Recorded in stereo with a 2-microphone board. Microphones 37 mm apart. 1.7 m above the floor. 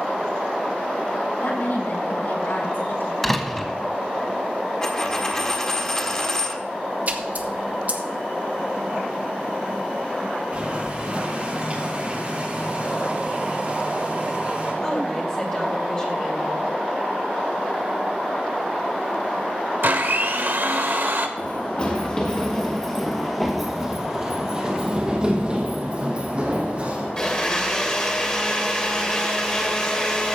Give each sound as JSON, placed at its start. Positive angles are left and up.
{"t": 1.4, "sound": "a woman speaking", "side_deg": 80, "distance_m": 6.0}
{"t": 3.2, "sound": "a door slam", "side_deg": 10, "distance_m": 1.2}
{"t": 4.8, "sound": "a dropped coin", "side_deg": 20, "distance_m": 1.4}
{"t": 7.1, "sound": "a splash", "side_deg": -45, "distance_m": 1.3}
{"t": 10.5, "sound": "boiling", "side_deg": -35, "distance_m": 3.0}
{"t": 14.8, "sound": "a woman speaking", "side_deg": 20, "distance_m": 3.5}
{"t": 19.8, "sound": "a blender", "side_deg": -65, "distance_m": 1.1}
{"t": 21.4, "sound": "running footsteps", "side_deg": 40, "distance_m": 2.0}
{"t": 27.2, "sound": "a blender", "side_deg": 25, "distance_m": 2.0}